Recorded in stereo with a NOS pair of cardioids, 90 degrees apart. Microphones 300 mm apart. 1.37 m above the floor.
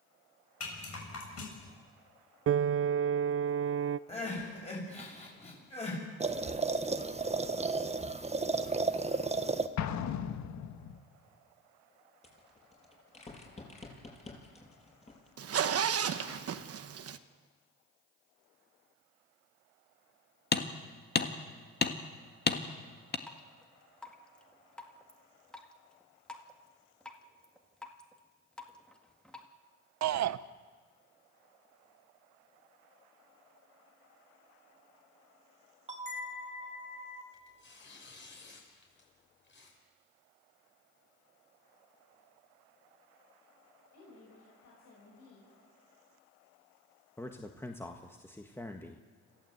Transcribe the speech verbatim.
Over to the Prince office to see Ferrenby.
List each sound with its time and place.
0.6 s a rattle: 55° left, 6.5 m
2.5 s a piano: 50° right, 0.5 m
4.1 s crying: 20° left, 7.5 m
6.2 s boiling: 20° right, 1.3 m
9.8 s an explosion: 65° left, 1.4 m
12.2 s a rattle: 20° left, 6.5 m
15.4 s a zipper: 50° right, 1.2 m
20.5 s hammering: 35° left, 1.7 m
23.3 s dripping: 5° left, 2 m
30.0 s a shout: 65° right, 0.9 m
35.9 s a bell: 20° right, 2.5 m
37.3 s tearing paper: 40° left, 6 m
43.9 s a woman speaking: 70° left, 5.5 m
47.2 s a man speaking: 10° left, 1.5 m